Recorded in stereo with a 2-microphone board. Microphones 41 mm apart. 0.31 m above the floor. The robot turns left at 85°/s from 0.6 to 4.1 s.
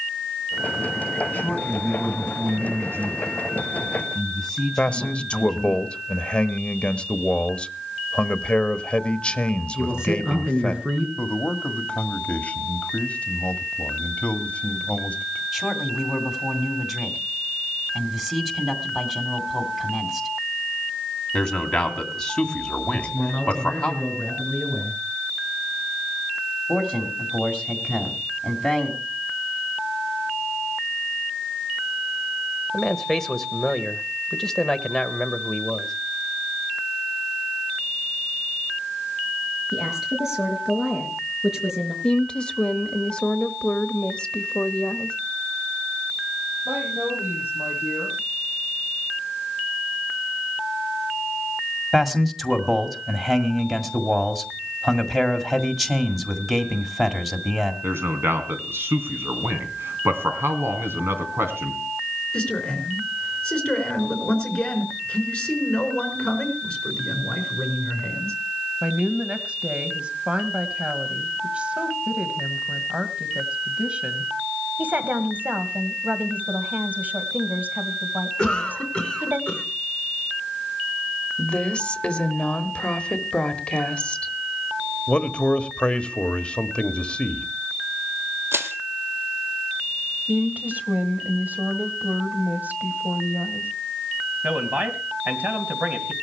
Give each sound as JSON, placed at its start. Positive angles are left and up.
{"t": 1.3, "sound": "a man speaking", "azimuth_deg": 55, "distance_m": 3.0}
{"t": 4.8, "sound": "a man speaking", "side_deg": 25, "distance_m": 1.0}
{"t": 9.8, "sound": "a man speaking", "side_deg": -20, "distance_m": 5.0}
{"t": 11.2, "sound": "a man speaking", "side_deg": 35, "distance_m": 1.3}
{"t": 15.5, "sound": "a man speaking", "side_deg": -5, "distance_m": 2.5}
{"t": 21.3, "sound": "a man speaking", "side_deg": 15, "distance_m": 2.5}
{"t": 22.9, "sound": "a man speaking", "side_deg": 25, "distance_m": 4.5}
{"t": 26.7, "sound": "a man speaking", "side_deg": -10, "distance_m": 2.5}
{"t": 32.7, "sound": "a man speaking", "side_deg": 10, "distance_m": 0.9}
{"t": 39.7, "sound": "a woman speaking", "side_deg": -10, "distance_m": 5.0}
{"t": 42.0, "sound": "a woman speaking", "side_deg": 25, "distance_m": 1.0}
{"t": 46.6, "sound": "a woman speaking", "side_deg": -50, "distance_m": 9.0}
{"t": 51.9, "sound": "a man speaking", "side_deg": -5, "distance_m": 1.8}
{"t": 57.8, "sound": "a man speaking", "side_deg": -70, "distance_m": 3.0}
{"t": 62.3, "sound": "a man speaking", "side_deg": 15, "distance_m": 4.5}
{"t": 68.8, "sound": "a woman speaking", "side_deg": -30, "distance_m": 1.4}
{"t": 74.8, "sound": "a woman speaking", "side_deg": -45, "distance_m": 1.6}
{"t": 78.4, "sound": "a cough", "side_deg": 20, "distance_m": 3.5}
{"t": 81.4, "sound": "a woman speaking", "side_deg": 25, "distance_m": 1.4}
{"t": 85.1, "sound": "a man speaking", "side_deg": 25, "distance_m": 1.0}
{"t": 88.5, "sound": "crushing", "side_deg": -80, "distance_m": 1.5}
{"t": 90.3, "sound": "a woman speaking", "side_deg": -40, "distance_m": 1.9}
{"t": 94.4, "sound": "a man speaking", "side_deg": -40, "distance_m": 2.5}